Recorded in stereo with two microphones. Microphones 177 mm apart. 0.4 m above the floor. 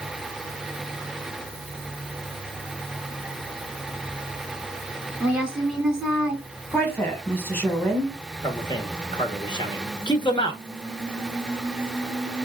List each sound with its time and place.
5.2 s a woman speaking: 5° right (ahead or behind), 1.6 m
6.7 s a woman speaking: 10° left (ahead or behind), 1.6 m
8.4 s a man speaking: 25° left (ahead or behind), 0.9 m